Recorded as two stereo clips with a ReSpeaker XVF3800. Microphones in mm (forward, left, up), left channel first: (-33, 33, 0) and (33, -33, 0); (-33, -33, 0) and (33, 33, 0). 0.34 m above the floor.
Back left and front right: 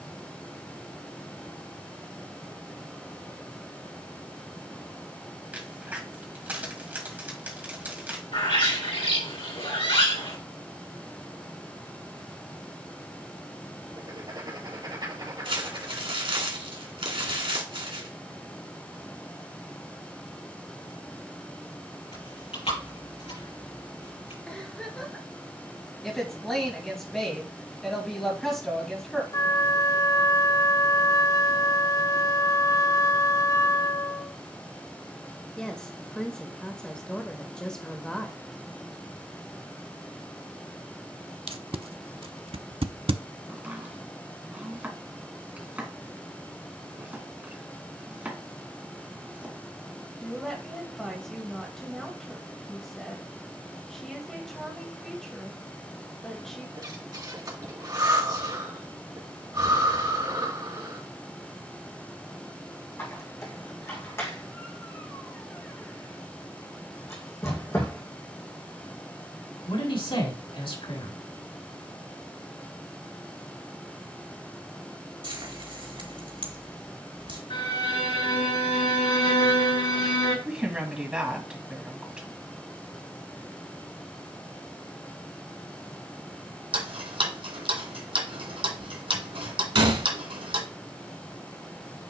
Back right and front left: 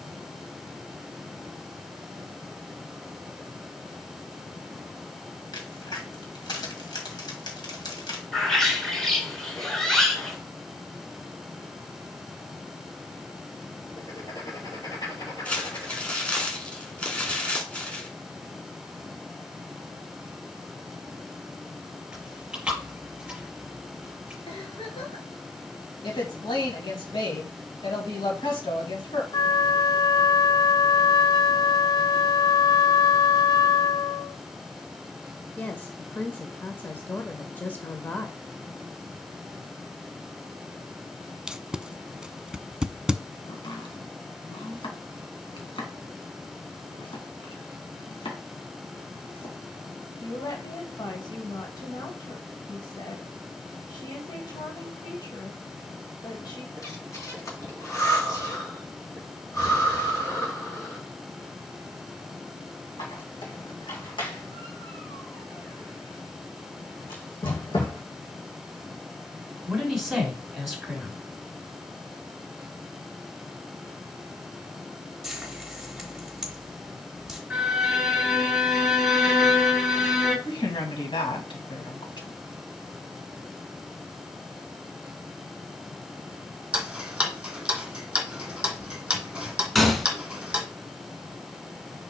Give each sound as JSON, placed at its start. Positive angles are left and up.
{"t": 5.5, "sound": "a crack", "azimuth_deg": -115, "distance_m": 2.5}
{"t": 8.3, "sound": "a bird", "azimuth_deg": 140, "distance_m": 3.0}
{"t": 14.0, "sound": "writing", "azimuth_deg": -85, "distance_m": 3.0}
{"t": 15.4, "sound": "crumpling", "azimuth_deg": -60, "distance_m": 2.5}
{"t": 22.1, "sound": "chewing", "azimuth_deg": 125, "distance_m": 5.5}
{"t": 24.5, "sound": "a giggle", "azimuth_deg": -145, "distance_m": 3.0}
{"t": 26.0, "sound": "a woman speaking", "azimuth_deg": -145, "distance_m": 2.5}
{"t": 29.3, "sound": "a flute", "azimuth_deg": -175, "distance_m": 0.6}
{"t": 35.6, "sound": "a woman speaking", "azimuth_deg": -160, "distance_m": 0.9}
{"t": 41.5, "sound": "tape being pulled", "azimuth_deg": -35, "distance_m": 0.5}
{"t": 43.5, "sound": "chopping", "azimuth_deg": -120, "distance_m": 2.0}
{"t": 50.2, "sound": "a woman speaking", "azimuth_deg": -145, "distance_m": 1.7}
{"t": 56.8, "sound": "breathing", "azimuth_deg": -85, "distance_m": 3.0}
{"t": 63.0, "sound": "a squeak", "azimuth_deg": -165, "distance_m": 3.0}
{"t": 69.7, "sound": "a man speaking", "azimuth_deg": 135, "distance_m": 4.5}
{"t": 75.2, "sound": "frying", "azimuth_deg": -45, "distance_m": 3.5}
{"t": 77.5, "sound": "a violin", "azimuth_deg": 130, "distance_m": 4.5}
{"t": 80.5, "sound": "a woman speaking", "azimuth_deg": -125, "distance_m": 2.5}
{"t": 86.7, "sound": "ticking", "azimuth_deg": -35, "distance_m": 2.0}
{"t": 89.8, "sound": "a gunshot", "azimuth_deg": -45, "distance_m": 1.4}